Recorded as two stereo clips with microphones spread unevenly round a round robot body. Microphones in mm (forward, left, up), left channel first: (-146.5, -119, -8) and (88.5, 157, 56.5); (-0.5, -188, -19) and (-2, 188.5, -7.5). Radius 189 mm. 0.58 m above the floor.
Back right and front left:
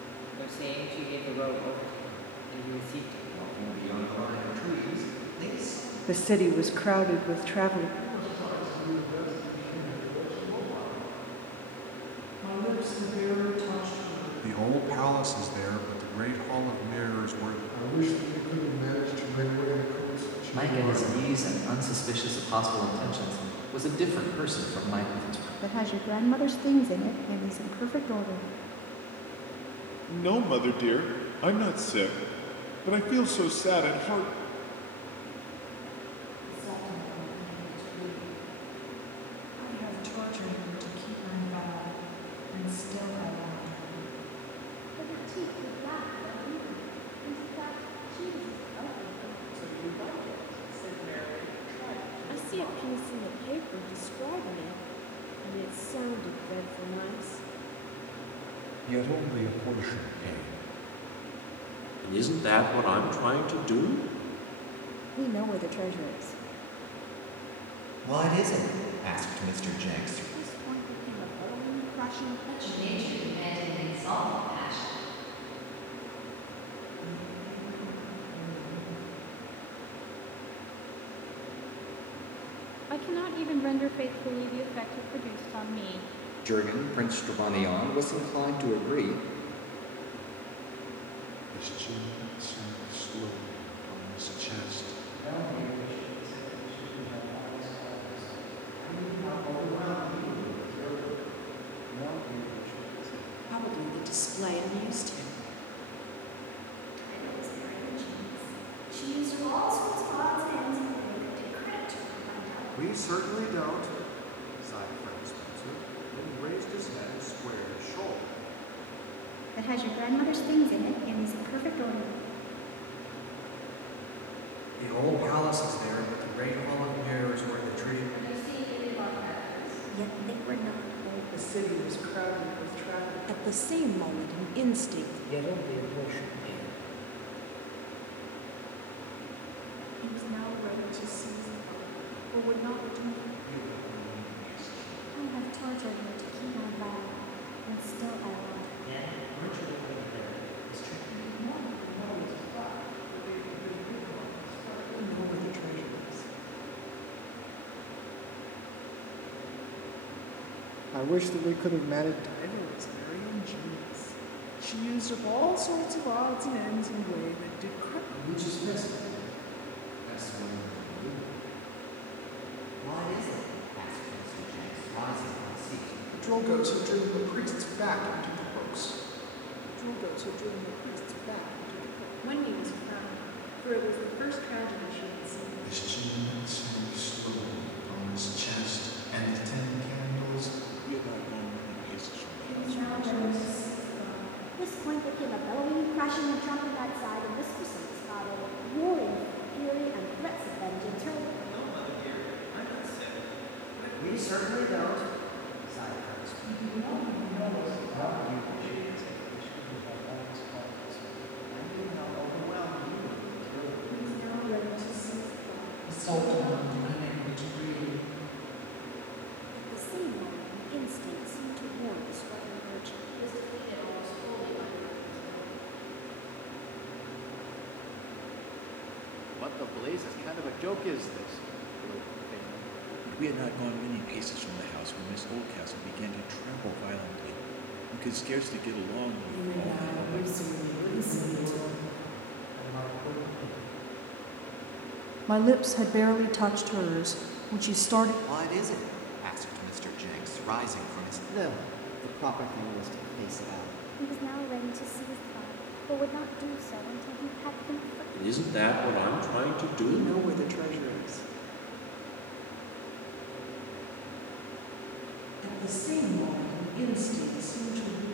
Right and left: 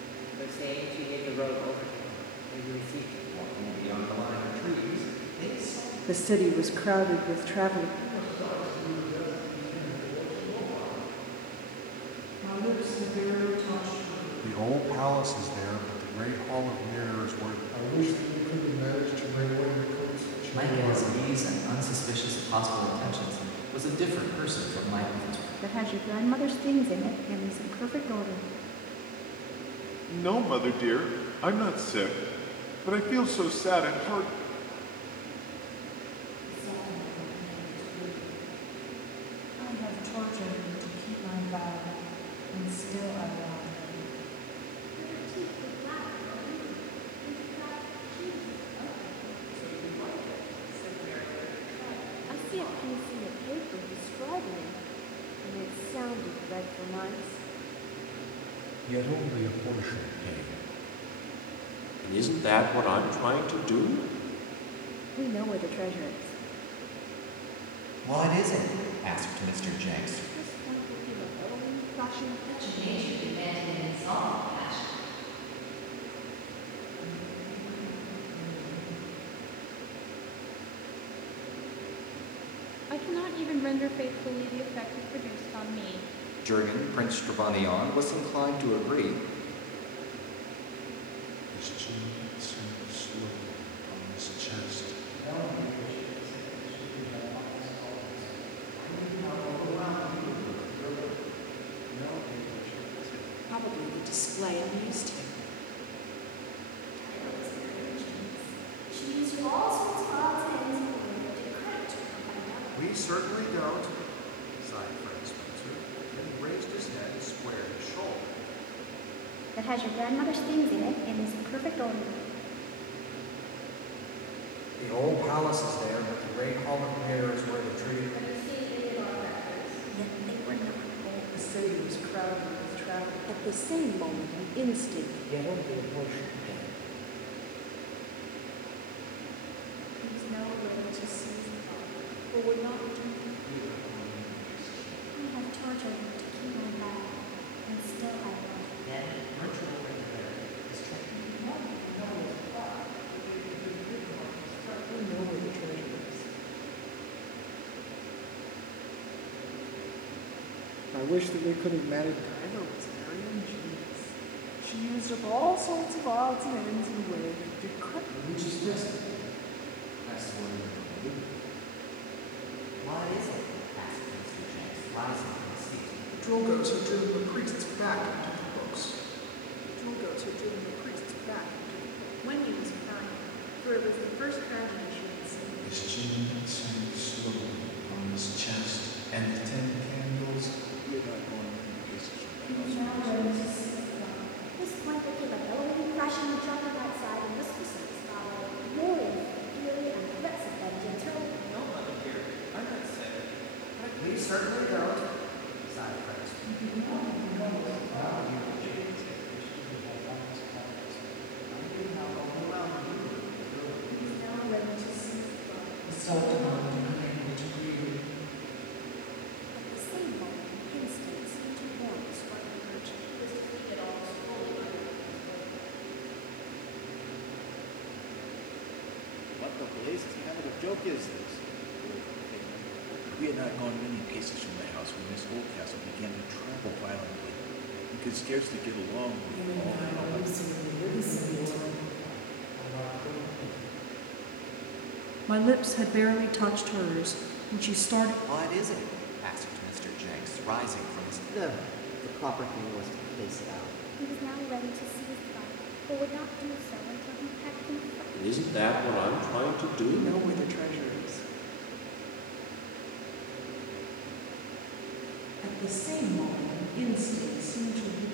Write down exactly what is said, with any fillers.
The same, she gave the robe over to him, and he received it. Walking beyond the line of trees, they saw the city was crowded with travelers. My lips have barely touched her. The old palace is there, but the great hall of mirrors were. I wish that you could have managed to bring away the coats. Mike, at his ease and unsuspicious of hostile intentions, was a different person from Mike with his friend. That has your grandmother's things in it and is in perfect order. No, Mother dear, I'm not sick, but I feel so sad and hurt. I have tortured him to keep my vow, and still I love her. But her teeth were black for a reason. In fact, she was ugly. So you like it, said Mary. I see a piece in the paper describing it, and it sounded dreadful nice. Yet only a portion can. And isn't that what I'm trying to do? We know where the treasure is. What is it? Asked Mister Jenks. This one could be a bone-crushing passion. Nature demanded an insulting passion. I cannot even render faithfully the effect it produced on me. Jurgen, Prince Stravanion, was inclined to agree. His chin sank slowly upon his chest. No, your patience should have almost always. I knew how overwhelmed you were with your work. No, your patience. Probably the display amused him. Diana was very ingenious. She used all sorts of odds and ends in order to credit to her by now. We certainly don't. That has your grandmother's things in it and is in perfect order. The old palace is there, but the great hall of mirrors where the tree. Yet they were not old. The city was crowded with travelers. At the same moment, an instinct. Yet only a portion dead. He was now ready to seize the body, or would not return to the I have tortured her to keep my vow, and still I love her. Then, virtual regularity is tricky. No, no, it's fun. We know where the treasure is. I wish that we could have managed. Diana was very ingenious. She used up all sorts of odds and ends in a way that did credit. Which is this? Asked one of them. What is it? Asked Mister Jenks, rising from his seat. Drogo's had driven the priests back into the books. Drogo's had driven the priests back into the books. Wendy was crying, for it was the first tragedy she had seen. His chin sank slowly upon his chest, and the ten candles. We had not gone many paces from the house. Now ready to see the love. This point there came a bellowing, crashing, and jumping outside, and this was followed, roaring, fury, and threats of vengeance until. No, Mother dear, I'm not sick. But we certainly don't. What the blazes kind of a joke is this? But we had not gone many paces from the house when Miss Oldcastle began to tremble violently. We could scarcely get along with all that. My lips had barely touched hers when she started. What is it? Asked Mister Jenks, rising from his. The, the proper thing was to face it out. He was now ready to seize the body, but would not do so until he had confronted. Isn't that what I'm trying to do? We know where the treasure is. At the same moment, instinct seemed to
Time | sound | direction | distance
0.4 | a man speaking | 160° right | 1.1 m
3.3 | a man speaking | 90° left | 3.5 m
6.1 | a woman speaking | 165° left | 0.8 m
8.0 | a man speaking | 145° right | 2 m
12.4 | a woman speaking | 160° left | 5 m
14.4 | a man speaking | 15° left | 0.9 m
17.7 | a man speaking | 100° right | 3 m
20.5 | a man speaking | 145° left | 1.9 m
25.6 | a woman speaking | 175° left | 0.7 m
30.1 | a man speaking | 175° right | 0.7 m
36.5 | a woman speaking | 140° right | 5 m
39.6 | a woman speaking | 170° right | 2.5 m
45.0 | a woman speaking | 140° left | 1.4 m
49.5 | a woman speaking | 130° left | 2 m
52.3 | a woman speaking | 170° right | 0.7 m
58.9 | a man speaking | 45° left | 0.9 m
62.0 | a man speaking | 105° right | 0.9 m
65.2 | a woman speaking | 165° right | 0.6 m
68.0 | a man speaking | 75° left | 2.5 m
70.3 | a woman speaking | 85° left | 0.7 m
72.5 | a woman speaking | 145° left | 5 m
77.0 | a woman speaking | 115° right | 3.5 m
82.9 | a woman speaking | 175° right | 0.6 m
86.5 | a man speaking | 85° right | 0.8 m
91.5 | a man speaking | 140° left | 1.3 m
95.2 | a man speaking | 120° right | 3.5 m
101.9 | a man speaking | 65° right | 1.3 m
103.5 | a woman speaking | 115° right | 1.1 m
107.0 | a woman speaking | 105° left | 4.5 m
112.8 | a man speaking | 55° right | 1.2 m
119.6 | a woman speaking | 175° right | 1.3 m
124.8 | a man speaking | 165° right | 1.9 m
128.1 | a woman speaking | 150° right | 1.6 m
129.9 | a woman speaking | 115° left | 1.5 m
131.3 | a woman speaking | 115° left | 2.5 m
133.3 | a woman speaking | 20° left | 0.6 m
135.3 | a man speaking | 165° left | 1.7 m
140.0 | a woman speaking | 95° left | 1.9 m
143.3 | a man speaking | 170° left | 5 m
145.1 | a woman speaking | 140° left | 1.0 m
148.8 | a man speaking | 100° right | 4 m
151.1 | a woman speaking | 75° right | 1.6 m
154.9 | a woman speaking | 155° right | 1.4 m
160.9 | a man speaking | 145° left | 0.6 m
162.2 | a woman speaking | 170° right | 0.7 m
168.1 | a man speaking | straight behind | 4.5 m
172.8 | a man speaking | 70° right | 1.4 m
176.1 | a woman speaking | 135° right | 1.9 m
179.7 | a woman speaking | 90° right | 0.7 m
182.2 | a woman speaking | 100° right | 1.4 m
185.6 | a man speaking | 155° right | 2.5 m
190.7 | a man speaking | 150° right | 0.9 m
192.5 | a woman speaking | 160° right | 3 m
194.6 | a woman speaking | 150° left | 1.1 m
201.4 | a man speaking | 175° left | 3.5 m
204.0 | a man speaking | 70° right | 1.5 m
206.4 | a woman speaking | 145° left | 3.5 m
207.9 | a man speaking | 115° right | 3 m
213.9 | a woman speaking | 100° right | 1.3 m
215.9 | a woman speaking | 135° right | 4 m
219.6 | a woman speaking | 130° left | 1.1 m
223.1 | a woman speaking | 140° right | 2.5 m
229.3 | a man speaking | 55° right | 0.6 m
233.1 | a man speaking | 100° left | 0.6 m
239.3 | a woman speaking | 140° left | 1.6 m
240.6 | a man speaking | 150° right | 1.6 m
245.3 | a woman speaking | 140° left | 0.6 m
248.2 | a man speaking | 85° left | 0.9 m
251.3 | a man speaking | straight ahead | 0.6 m
254.0 | a woman speaking | 175° left | 0.6 m
258.1 | a man speaking | 145° right | 1.1 m
259.9 | a woman speaking | 100° left | 1.2 m
265.4 | a woman speaking | 175° left | 4 m